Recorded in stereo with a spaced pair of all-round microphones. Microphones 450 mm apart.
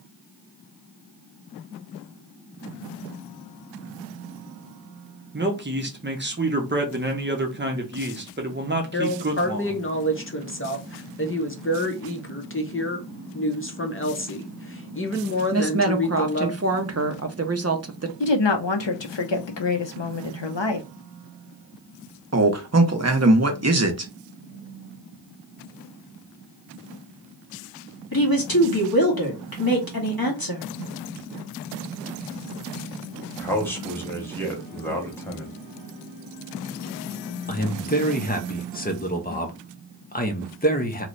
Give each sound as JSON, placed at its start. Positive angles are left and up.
{"t": 5.3, "sound": "a man speaking", "side_deg": -25, "distance_m": 0.7}
{"t": 8.9, "sound": "a woman speaking", "side_deg": 30, "distance_m": 0.6}
{"t": 15.5, "sound": "a woman speaking", "side_deg": -35, "distance_m": 0.5}
{"t": 18.2, "sound": "a woman speaking", "side_deg": 70, "distance_m": 0.7}
{"t": 22.3, "sound": "a man speaking", "side_deg": -35, "distance_m": 0.7}
{"t": 28.1, "sound": "a woman speaking", "side_deg": 50, "distance_m": 1.3}
{"t": 33.4, "sound": "a man speaking", "side_deg": 5, "distance_m": 1.0}
{"t": 37.5, "sound": "a man speaking", "side_deg": 20, "distance_m": 0.5}